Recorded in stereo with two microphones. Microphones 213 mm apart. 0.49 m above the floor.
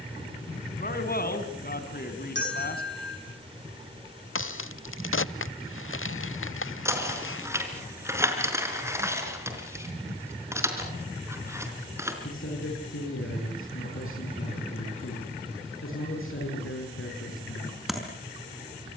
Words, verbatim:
Very well, Godfrey agreed at last. Just wanted to study very carefully.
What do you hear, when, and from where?
0.8 s a man speaking: 45° left (ahead or behind), 3.5 m
2.4 s a bell: 60° left (ahead or behind), 8 m
4.3 s a crack: 75° left (ahead or behind), 0.8 m
6.8 s knocking: 15° right (ahead or behind), 4.5 m
12.2 s a man speaking: 75° left (ahead or behind), 9.5 m
17.9 s tapping: centre (ahead or behind), 5.5 m